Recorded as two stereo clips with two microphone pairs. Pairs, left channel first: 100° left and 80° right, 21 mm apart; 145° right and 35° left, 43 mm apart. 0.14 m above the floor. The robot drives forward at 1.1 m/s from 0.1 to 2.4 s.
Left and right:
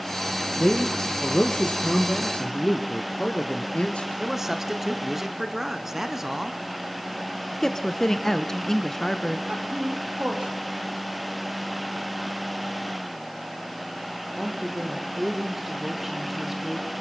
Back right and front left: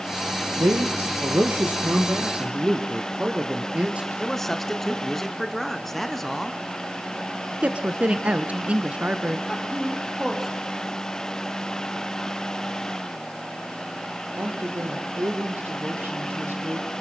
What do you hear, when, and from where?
0.6 s a man speaking: 50° left, 3 m; by 4.1 s 95° left, 2.5 m
4.2 s a man speaking: 80° right, 1.6 m
7.6 s a woman speaking: 45° left, 1.2 m
9.5 s a woman speaking: 45° right, 6.5 m
14.4 s a woman speaking: straight ahead, 4.5 m